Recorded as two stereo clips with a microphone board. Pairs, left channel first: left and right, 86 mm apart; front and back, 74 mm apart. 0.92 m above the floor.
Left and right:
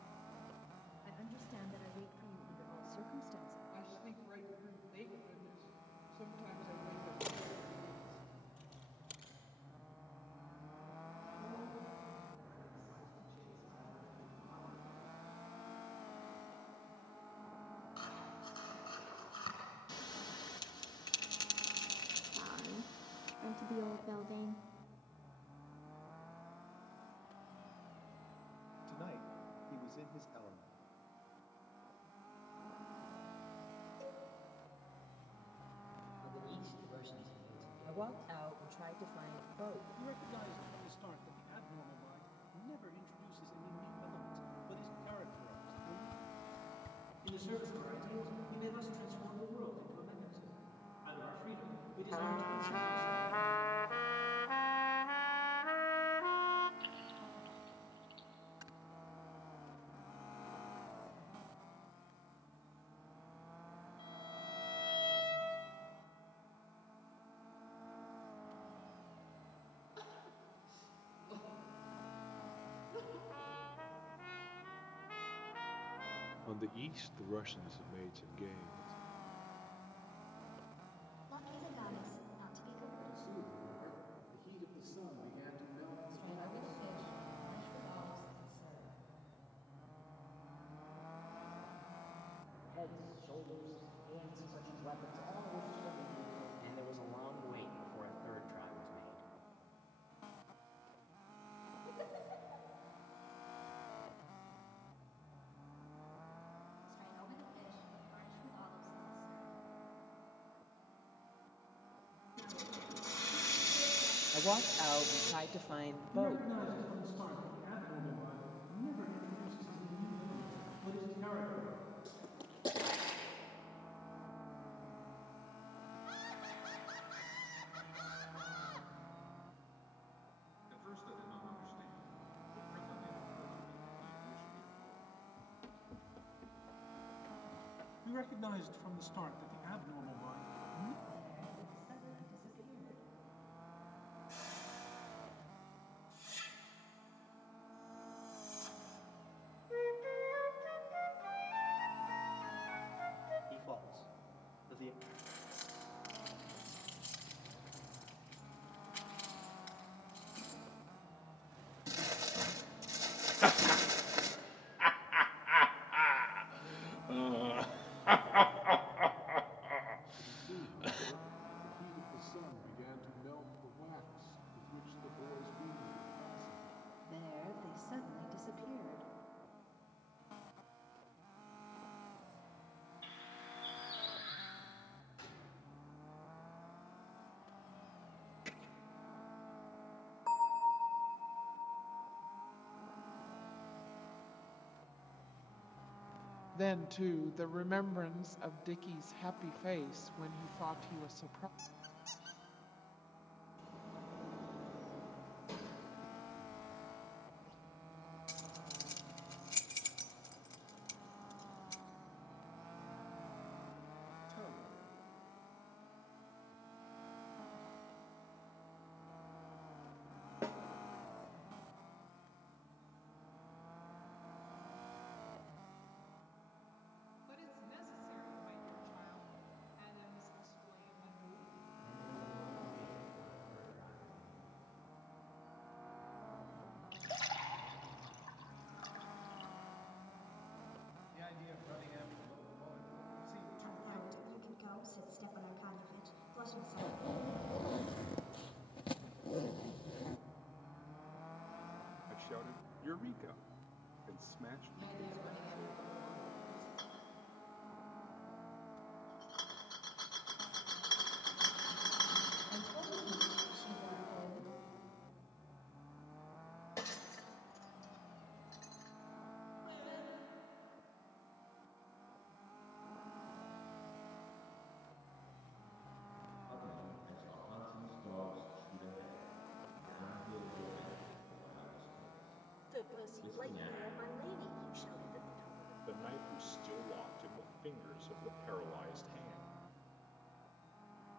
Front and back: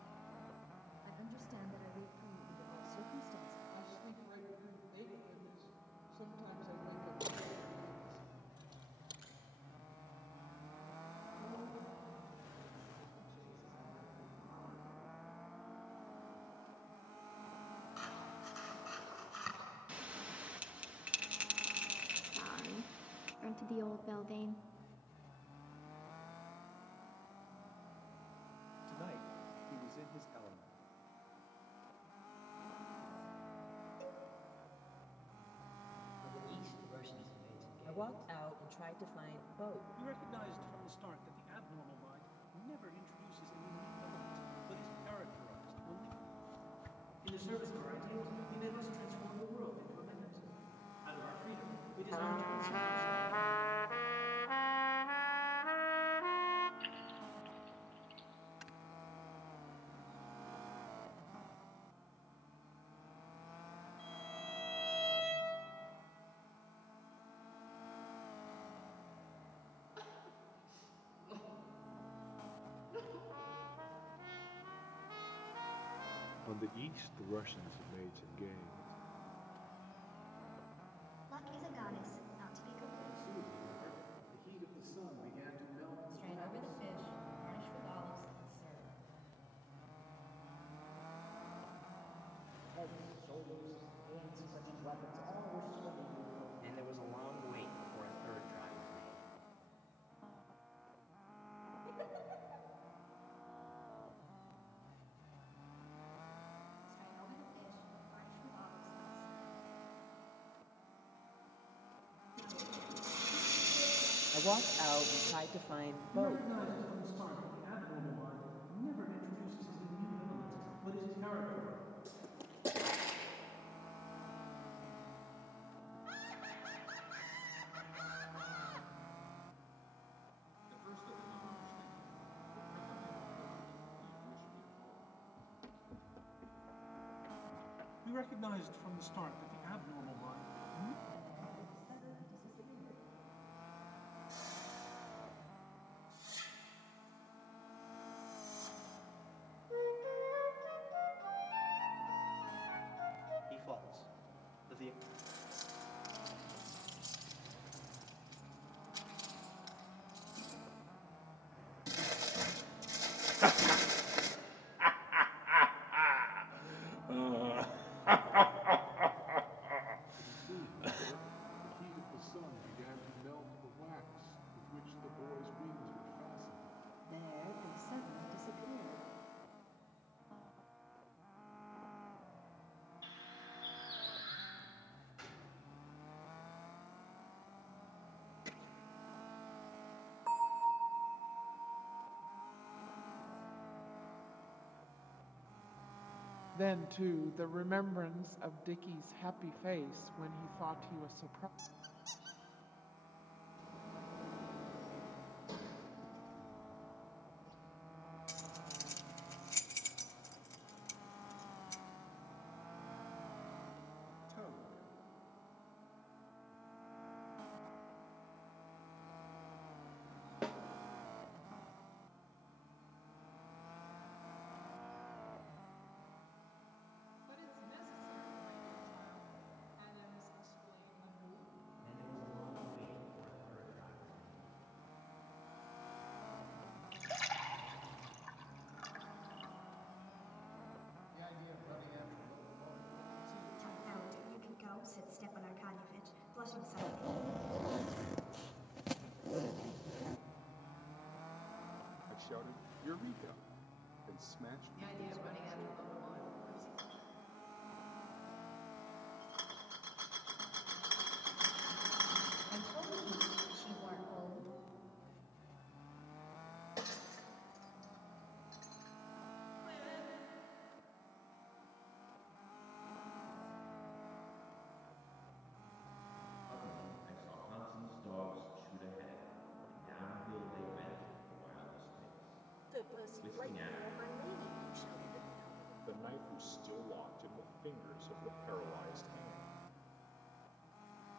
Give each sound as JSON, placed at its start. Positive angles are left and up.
{"t": 1.0, "sound": "a woman speaking", "azimuth_deg": 150, "distance_m": 2.0}
{"t": 3.7, "sound": "a woman speaking", "azimuth_deg": 165, "distance_m": 4.0}
{"t": 7.2, "sound": "a camera shutter", "azimuth_deg": 170, "distance_m": 6.0}
{"t": 11.4, "sound": "a woman speaking", "azimuth_deg": 145, "distance_m": 10.0}
{"t": 18.0, "sound": "scissors", "azimuth_deg": 90, "distance_m": 8.5}
{"t": 19.9, "sound": "a bell", "azimuth_deg": 110, "distance_m": 0.7}
{"t": 22.3, "sound": "a woman speaking", "azimuth_deg": -70, "distance_m": 1.4}
{"t": 28.9, "sound": "a man speaking", "azimuth_deg": 105, "distance_m": 0.8}
{"t": 34.0, "sound": "a cowbell", "azimuth_deg": -130, "distance_m": 1.3}
{"t": 36.2, "sound": "a man speaking", "azimuth_deg": 100, "distance_m": 8.0}
{"t": 37.9, "sound": "a woman speaking", "azimuth_deg": -55, "distance_m": 0.9}
{"t": 40.0, "sound": "a man speaking", "azimuth_deg": 100, "distance_m": 1.4}
{"t": 45.1, "sound": "a whoosh", "azimuth_deg": 70, "distance_m": 1.8}
{"t": 47.2, "sound": "a man speaking", "azimuth_deg": 120, "distance_m": 9.5}
{"t": 52.1, "sound": "a trumpet", "azimuth_deg": 40, "distance_m": 0.6}
{"t": 56.8, "sound": "keys jangling", "azimuth_deg": 75, "distance_m": 4.0}
{"t": 58.6, "sound": "snoring", "azimuth_deg": -95, "distance_m": 1.0}
{"t": 64.0, "sound": "a violin", "azimuth_deg": 80, "distance_m": 5.0}
{"t": 70.0, "sound": "crying", "azimuth_deg": 110, "distance_m": 6.5}
{"t": 73.3, "sound": "a trumpet", "azimuth_deg": 165, "distance_m": 0.7}
{"t": 76.5, "sound": "a man speaking", "azimuth_deg": 10, "distance_m": 0.6}
{"t": 81.3, "sound": "a woman speaking", "azimuth_deg": 95, "distance_m": 6.0}
{"t": 83.0, "sound": "a man speaking", "azimuth_deg": 115, "distance_m": 8.5}
{"t": 86.1, "sound": "a woman speaking", "azimuth_deg": 75, "distance_m": 6.5}
{"t": 92.7, "sound": "a man speaking", "azimuth_deg": 140, "distance_m": 4.5}
{"t": 96.6, "sound": "a man speaking", "azimuth_deg": 115, "distance_m": 3.0}
{"t": 101.8, "sound": "a giggle", "azimuth_deg": 120, "distance_m": 4.5}
{"t": 106.9, "sound": "a woman speaking", "azimuth_deg": 125, "distance_m": 6.5}
{"t": 112.4, "sound": "a hiss", "azimuth_deg": 140, "distance_m": 2.0}
{"t": 114.3, "sound": "a woman speaking", "azimuth_deg": 170, "distance_m": 0.8}
{"t": 116.1, "sound": "a man speaking", "azimuth_deg": 125, "distance_m": 6.0}
{"t": 122.0, "sound": "a pop", "azimuth_deg": 120, "distance_m": 5.5}
{"t": 126.0, "sound": "laughter", "azimuth_deg": 120, "distance_m": 2.5}
{"t": 130.7, "sound": "a man speaking", "azimuth_deg": 145, "distance_m": 9.5}
{"t": 135.4, "sound": "running footsteps", "azimuth_deg": 155, "distance_m": 1.5}
{"t": 138.1, "sound": "a man speaking", "azimuth_deg": 50, "distance_m": 1.3}
{"t": 141.0, "sound": "a woman speaking", "azimuth_deg": 180, "distance_m": 5.0}
{"t": 144.3, "sound": "a whoosh", "azimuth_deg": 150, "distance_m": 3.5}
{"t": 149.7, "sound": "a flute", "azimuth_deg": 175, "distance_m": 3.0}
{"t": 153.5, "sound": "a man speaking", "azimuth_deg": 100, "distance_m": 1.7}
{"t": 155.0, "sound": "keys jangling", "azimuth_deg": 155, "distance_m": 4.0}
{"t": 161.9, "sound": "crumpling", "azimuth_deg": -140, "distance_m": 1.2}
{"t": 163.4, "sound": "laughter", "azimuth_deg": 165, "distance_m": 0.7}
{"t": 170.2, "sound": "a man speaking", "azimuth_deg": 105, "distance_m": 2.0}
{"t": 177.1, "sound": "a woman speaking", "azimuth_deg": -175, "distance_m": 1.7}
{"t": 183.0, "sound": "a bird", "azimuth_deg": 145, "distance_m": 7.0}
{"t": 185.2, "sound": "a gunshot", "azimuth_deg": 95, "distance_m": 3.0}
{"t": 188.4, "sound": "hammering", "azimuth_deg": 180, "distance_m": 1.9}
{"t": 190.3, "sound": "a bell", "azimuth_deg": 125, "distance_m": 1.1}
{"t": 196.5, "sound": "a woman speaking", "azimuth_deg": 175, "distance_m": 0.5}
{"t": 201.6, "sound": "a squeak", "azimuth_deg": -150, "distance_m": 2.0}
{"t": 203.6, "sound": "a sliding door", "azimuth_deg": 145, "distance_m": 4.5}
{"t": 208.3, "sound": "keys jangling", "azimuth_deg": 50, "distance_m": 1.0}
{"t": 214.3, "sound": "a man speaking", "azimuth_deg": 125, "distance_m": 4.5}
{"t": 220.4, "sound": "a snare drum", "azimuth_deg": -100, "distance_m": 0.7}
{"t": 227.3, "sound": "a woman speaking", "azimuth_deg": 140, "distance_m": 6.0}
{"t": 231.8, "sound": "a man speaking", "azimuth_deg": 100, "distance_m": 6.0}
{"t": 236.9, "sound": "a splash", "azimuth_deg": 75, "distance_m": 2.5}
{"t": 241.1, "sound": "a man speaking", "azimuth_deg": 155, "distance_m": 5.5}
{"t": 243.6, "sound": "a woman speaking", "azimuth_deg": 75, "distance_m": 4.5}
{"t": 246.8, "sound": "a zipper", "azimuth_deg": 90, "distance_m": 0.9}
{"t": 252.1, "sound": "a man speaking", "azimuth_deg": -150, "distance_m": 0.8}
{"t": 254.8, "sound": "a man speaking", "azimuth_deg": 95, "distance_m": 9.0}
{"t": 256.8, "sound": "a rattle", "azimuth_deg": 125, "distance_m": 3.0}
{"t": 262.5, "sound": "a woman speaking", "azimuth_deg": 90, "distance_m": 6.0}
{"t": 266.8, "sound": "breaking glass", "azimuth_deg": 140, "distance_m": 2.0}
{"t": 269.6, "sound": "singing", "azimuth_deg": 95, "distance_m": 5.0}
{"t": 276.5, "sound": "a man speaking", "azimuth_deg": 75, "distance_m": 5.5}
{"t": 282.7, "sound": "a woman speaking", "azimuth_deg": 140, "distance_m": 2.5}
{"t": 285.9, "sound": "a man speaking", "azimuth_deg": -175, "distance_m": 1.2}